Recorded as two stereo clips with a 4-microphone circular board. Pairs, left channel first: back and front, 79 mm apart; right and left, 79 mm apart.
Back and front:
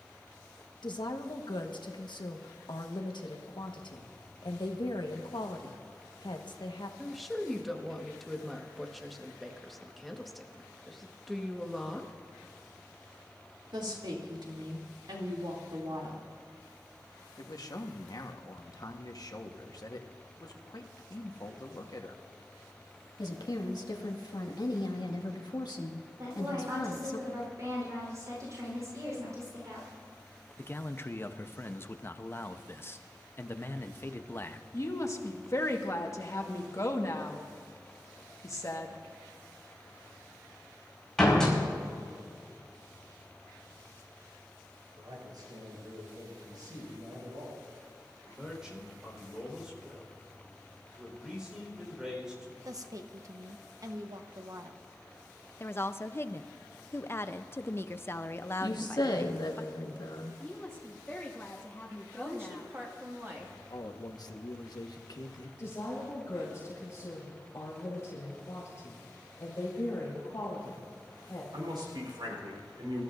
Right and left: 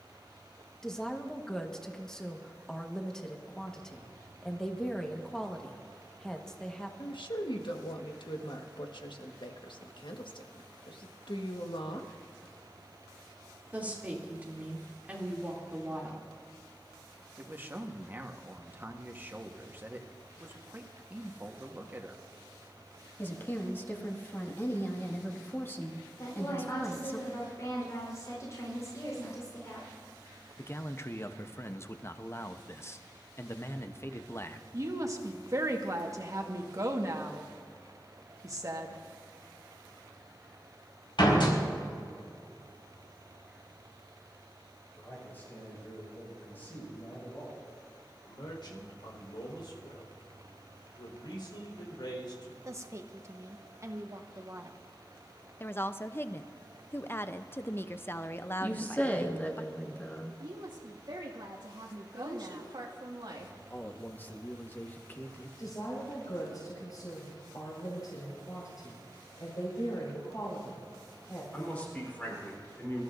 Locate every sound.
0.8 s a woman speaking: 175° right, 1.3 m
7.0 s a woman speaking: 90° right, 1.4 m
13.7 s a woman speaking: 20° left, 3 m
17.4 s a man speaking: 150° left, 1.2 m
23.2 s a woman speaking: 150° right, 1.9 m
26.2 s a woman speaking: 45° right, 4 m
30.6 s a man speaking: 135° right, 0.8 m
34.7 s a woman speaking: 135° left, 1.5 m
41.2 s a door slam: 95° right, 5 m
45.0 s a man speaking: 25° right, 6.5 m
48.2 s a man speaking: 80° right, 4.5 m
52.6 s a woman speaking: 40° left, 1.0 m
55.6 s a woman speaking: 135° right, 0.6 m
58.6 s a woman speaking: 160° right, 1.8 m
60.4 s a woman speaking: 105° left, 1.3 m
62.1 s a woman speaking: 60° left, 2 m
63.7 s a man speaking: 155° right, 1.3 m
65.6 s a woman speaking: 125° right, 5.5 m
71.5 s a man speaking: 20° right, 4 m